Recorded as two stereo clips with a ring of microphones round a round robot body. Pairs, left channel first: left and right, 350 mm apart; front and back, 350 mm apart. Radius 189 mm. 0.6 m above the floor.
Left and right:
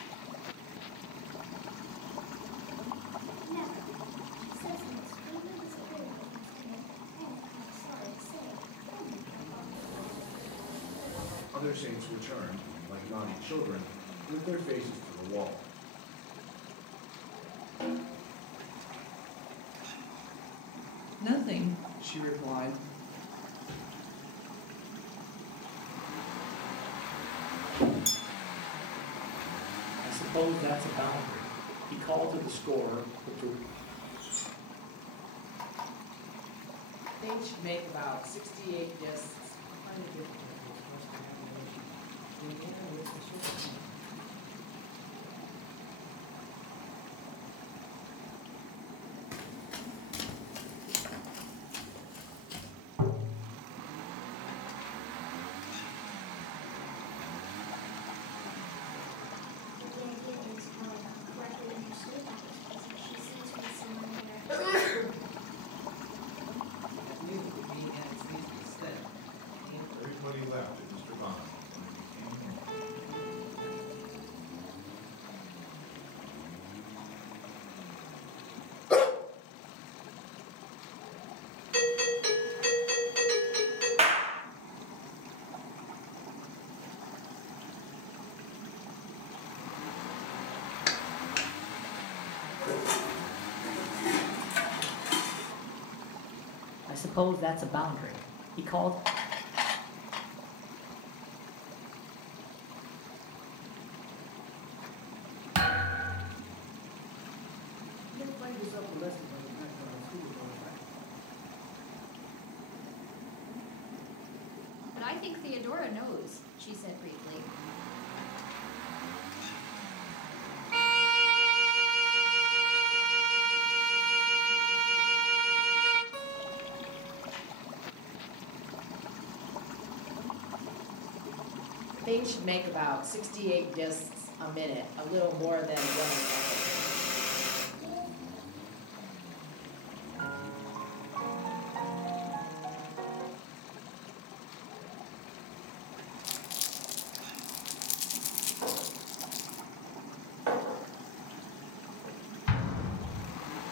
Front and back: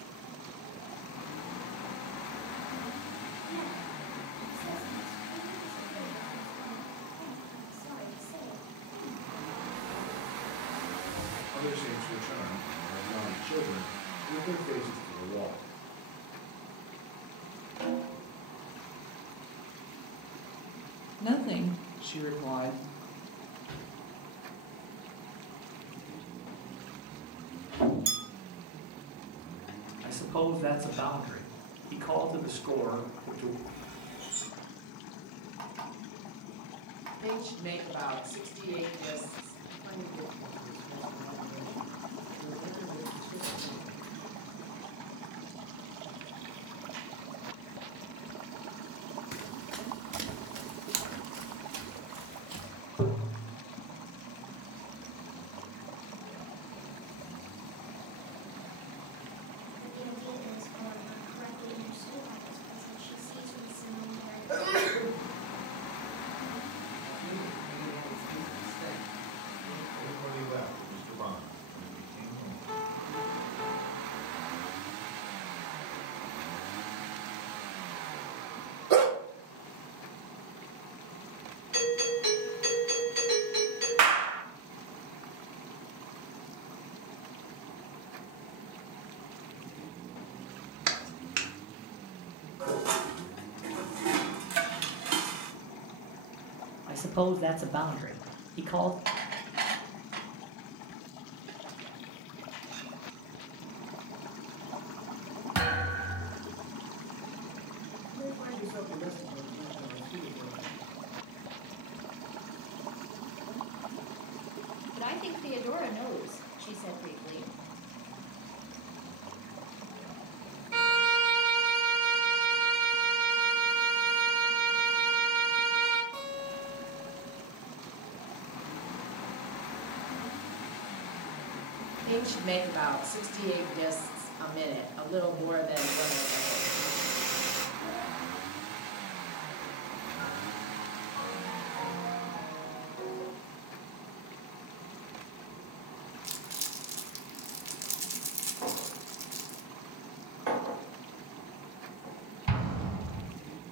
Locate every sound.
3.4 s a woman speaking: 130° right, 1.9 m
9.7 s frying: 165° right, 1.1 m
11.5 s a man speaking: 155° right, 1.0 m
17.8 s a snare drum: 170° left, 2.5 m
21.2 s a woman speaking: 60° left, 0.6 m
23.7 s a whoosh: 155° right, 2 m
28.1 s a bell: 165° right, 1.2 m
30.0 s a man speaking: 155° right, 1.0 m
33.6 s a bird: 150° right, 2.5 m
35.6 s an alarm clock: 170° left, 1.6 m
37.1 s a woman speaking: 150° left, 1.2 m
39.6 s a man speaking: 150° left, 1.7 m
43.0 s a crack: 140° right, 2 m
49.3 s running footsteps: 15° right, 0.6 m; by 52.7 s 155° left, 1.6 m
53.0 s tapping: 85° right, 0.8 m
59.8 s a woman speaking: 150° right, 1.6 m
64.5 s a sneeze: 170° left, 1.9 m
67.0 s a man speaking: 135° right, 1.9 m
70.0 s a man speaking: 145° right, 2.5 m
72.7 s a piano: 120° right, 0.9 m
78.9 s a dog barking: 175° left, 1.1 m
81.7 s a doorbell: 125° right, 2 m
84.0 s a clap: 160° right, 0.6 m
90.9 s a clap: 150° left, 1.0 m
92.6 s dishes clattering: 145° left, 0.6 m
96.9 s a man speaking: 145° left, 0.6 m
99.1 s dishes clattering: 115° left, 0.6 m
105.5 s a thud: 115° right, 1.0 m
108.1 s a man speaking: 165° left, 1.0 m
115.0 s a woman speaking: 60° left, 0.7 m
120.7 s a violin: 135° right, 0.6 m
126.1 s a guitar: 165° right, 2 m
132.0 s a woman speaking: 150° right, 0.8 m
135.8 s a buzzer: 170° left, 1.2 m
137.8 s a child speaking: 130° right, 1.2 m
140.2 s a piano: 115° right, 0.6 m
146.2 s crumpling: 95° left, 0.6 m
148.6 s a clink: 135° right, 1.2 m
152.5 s an explosion: 120° left, 2 m